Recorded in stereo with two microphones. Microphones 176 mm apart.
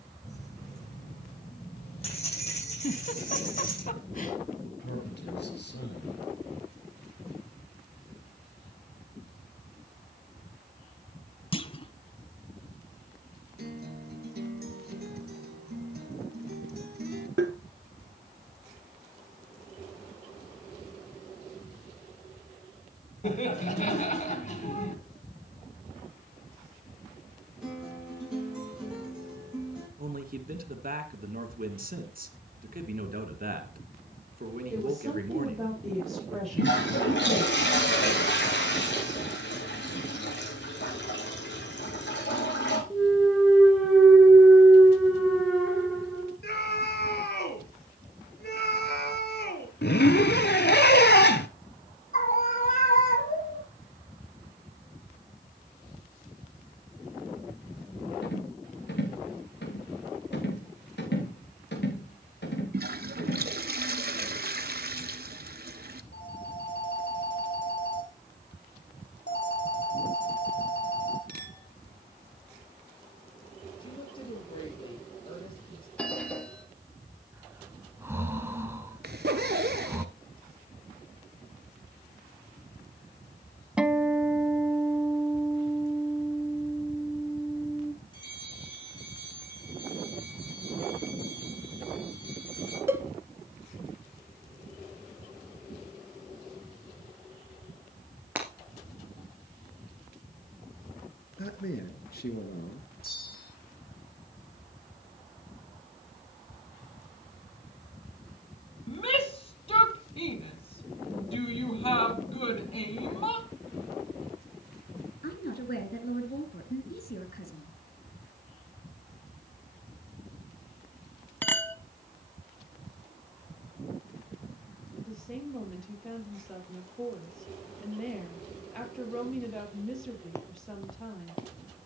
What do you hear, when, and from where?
0.2 s keys jangling: 20° left (ahead or behind), 8.5 m; by 3.8 s 50° left (ahead or behind), 7.5 m
2.8 s a giggle: 45° left (ahead or behind), 0.9 m
4.6 s a man speaking: 70° left (ahead or behind), 4 m
11.5 s a clunk: 30° left (ahead or behind), 0.5 m
13.6 s a guitar: 65° right (ahead or behind), 2.5 m
17.4 s tapping: 85° right, 0.9 m
23.2 s laughter: 45° left (ahead or behind), 2.5 m
27.6 s a guitar: 5° right (ahead or behind), 9 m
30.0 s a man speaking: 55° right (ahead or behind), 2.5 m
34.7 s a woman speaking: centre (ahead or behind), 6.5 m
36.6 s a toilet flushing: 85° left, 5 m
42.9 s a clunk: centre (ahead or behind), 2.5 m
46.4 s a scream: 70° left (ahead or behind), 4.5 m
49.8 s a zipper: 70° left (ahead or behind), 0.9 m
52.1 s a scream: 45° left (ahead or behind), 9.5 m
58.2 s a rattle: 75° left (ahead or behind), 5 m
62.7 s a toilet flushing: 60° right (ahead or behind), 0.9 m
66.1 s a phone ringing: 80° left, 4 m
71.3 s a clink: 55° right (ahead or behind), 1.5 m
73.8 s a woman speaking: 30° left (ahead or behind), 4 m
76.0 s a bell: 5° left (ahead or behind), 2.5 m
77.3 s breathing: 15° right (ahead or behind), 1.3 m
79.0 s a zipper: 70° right (ahead or behind), 0.9 m
83.8 s a guitar: 5° right (ahead or behind), 0.8 m
88.1 s a bell: 25° left (ahead or behind), 6 m
92.9 s a cowbell: 15° right (ahead or behind), 1.0 m
98.3 s breaking glass: 10° right (ahead or behind), 3 m
101.4 s a man speaking: 65° left (ahead or behind), 2 m
103.0 s a bell: 55° left (ahead or behind), 6.5 m
108.9 s a shout: 35° left (ahead or behind), 1.6 m
115.2 s a woman speaking: 60° left (ahead or behind), 3 m
121.4 s a clink: 10° left (ahead or behind), 0.7 m
125.0 s a woman speaking: 5° left (ahead or behind), 6 m
130.3 s footsteps: 15° left (ahead or behind), 1.2 m; by 131.5 s 30° left (ahead or behind), 1.7 m